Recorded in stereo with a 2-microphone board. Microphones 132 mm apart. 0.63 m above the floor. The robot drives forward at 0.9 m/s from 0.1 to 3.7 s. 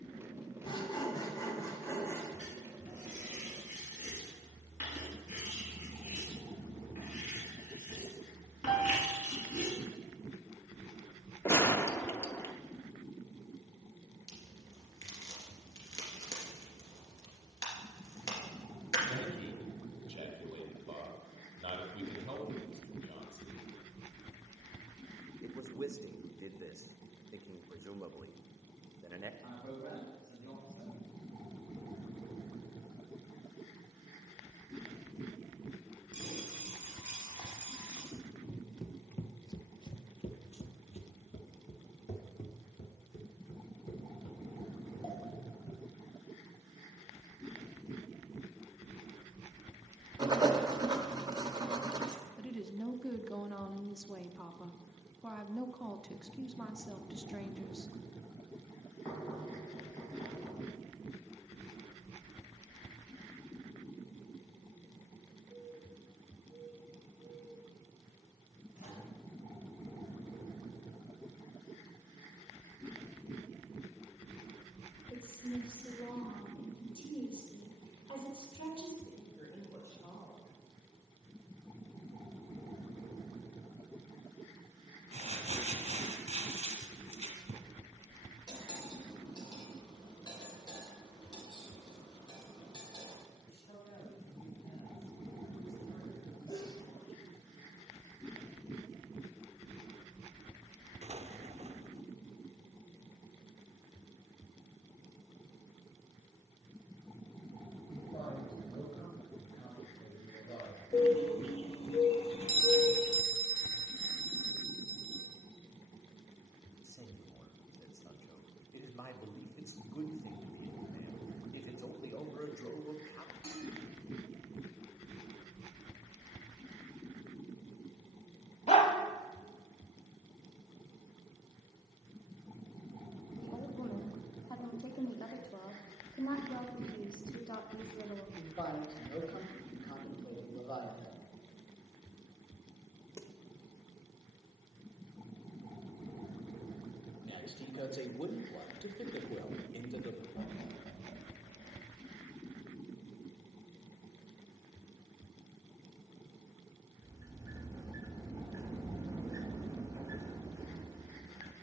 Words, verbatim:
Wisting did this, thinking presumably that an But it is no good going on in this way, Papa. For I have no call to excuse myself to strangers. It sniffs the lawn continuously as it stretches your English hall. Senor, said Sancho, it is my belief it's a good thing to be a man, if it's only over a drove of cows. The old woman, having taken the other twelve, could not well refuse to adopt these little. We find no comfort in contemplating Leviathan. Next, he cuts a wooden plug to fit the quill into the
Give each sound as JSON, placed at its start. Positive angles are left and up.
{"t": 0.6, "sound": "sawing", "side_deg": 40, "distance_m": 1.2}
{"t": 2.4, "sound": "writing", "side_deg": 80, "distance_m": 6.0}
{"t": 8.7, "sound": "a piano", "side_deg": 45, "distance_m": 1.6}
{"t": 11.4, "sound": "a gunshot", "side_deg": 20, "distance_m": 0.5}
{"t": 14.3, "sound": "a crack", "side_deg": 30, "distance_m": 3.0}
{"t": 19.1, "sound": "a man speaking", "side_deg": -45, "distance_m": 1.9}
{"t": 25.4, "sound": "a man speaking", "side_deg": -25, "distance_m": 0.6}
{"t": 29.4, "sound": "a man speaking", "side_deg": 75, "distance_m": 5.5}
{"t": 36.1, "sound": "a dropped coin", "side_deg": 40, "distance_m": 6.0}
{"t": 38.1, "sound": "running footsteps", "side_deg": -15, "distance_m": 0.9}
{"t": 45.0, "sound": "a pop", "side_deg": 40, "distance_m": 3.5}
{"t": 50.2, "sound": "writing", "side_deg": -30, "distance_m": 1.0}
{"t": 52.4, "sound": "a woman speaking", "side_deg": 0, "distance_m": 0.9}
{"t": 59.0, "sound": "knocking", "side_deg": 20, "distance_m": 5.0}
{"t": 65.5, "sound": "a bird", "side_deg": -15, "distance_m": 2.5}
{"t": 68.7, "sound": "a microwave", "side_deg": 80, "distance_m": 4.5}
{"t": 75.1, "sound": "a woman speaking", "side_deg": 45, "distance_m": 3.0}
{"t": 79.0, "sound": "a woman speaking", "side_deg": 25, "distance_m": 1.8}
{"t": 85.1, "sound": "crumpling", "side_deg": -50, "distance_m": 2.0}
{"t": 88.5, "sound": "cutlery clinking", "side_deg": 35, "distance_m": 4.0}
{"t": 93.4, "sound": "a man speaking", "side_deg": 50, "distance_m": 4.0}
{"t": 96.5, "sound": "a sneeze", "side_deg": 35, "distance_m": 2.5}
{"t": 101.0, "sound": "an explosion", "side_deg": -55, "distance_m": 0.7}
{"t": 107.9, "sound": "a man speaking", "side_deg": 35, "distance_m": 3.0}
{"t": 110.9, "sound": "a bird", "side_deg": 50, "distance_m": 0.6}
{"t": 112.5, "sound": "a bell", "side_deg": 85, "distance_m": 2.5}
{"t": 116.8, "sound": "a man speaking", "side_deg": 25, "distance_m": 1.2}
{"t": 123.4, "sound": "dishes clattering", "side_deg": 50, "distance_m": 4.0}
{"t": 128.7, "sound": "a dog barking", "side_deg": 60, "distance_m": 1.2}
{"t": 133.4, "sound": "a woman speaking", "side_deg": 35, "distance_m": 1.2}
{"t": 138.4, "sound": "a man speaking", "side_deg": 40, "distance_m": 1.8}
{"t": 143.2, "sound": "a snare drum", "side_deg": 20, "distance_m": 0.7}
{"t": 147.2, "sound": "a man speaking", "side_deg": 50, "distance_m": 1.3}
{"t": 150.3, "sound": "laughter", "side_deg": 55, "distance_m": 1.5}
{"t": 157.0, "sound": "a sliding door", "side_deg": -25, "distance_m": 0.8}